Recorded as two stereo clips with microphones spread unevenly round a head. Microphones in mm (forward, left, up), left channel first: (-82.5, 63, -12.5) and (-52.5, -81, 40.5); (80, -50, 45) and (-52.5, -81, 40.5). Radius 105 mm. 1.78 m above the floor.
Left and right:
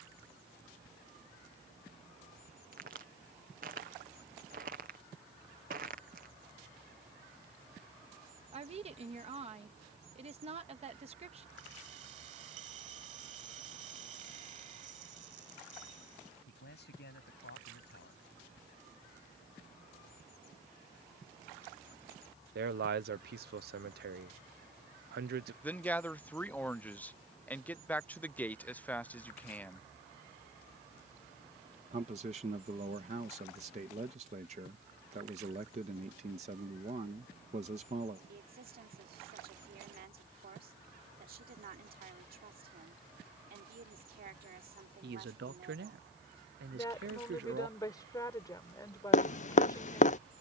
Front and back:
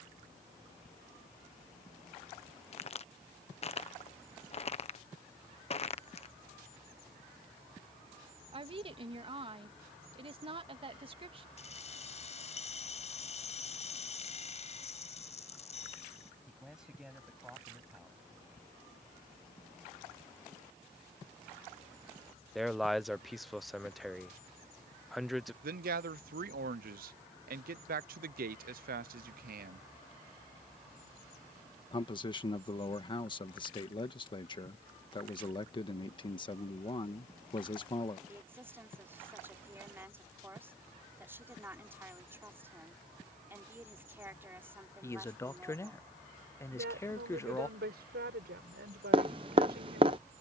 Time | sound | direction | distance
2.7 | a crack | 30° right | ?
8.5 | a woman speaking | 120° right | ?
11.6 | keys jangling | 25° right | ?
16.5 | a man speaking | 105° left | ?
22.6 | a man speaking | 75° right | ?
25.6 | a man speaking | 170° right | ?
31.9 | a man speaking | 40° right | ?
38.3 | a woman speaking | 90° right | ?
45.0 | a man speaking | 60° right | ?
46.7 | a woman speaking | 175° left | ?
49.1 | dripping | 145° left | ?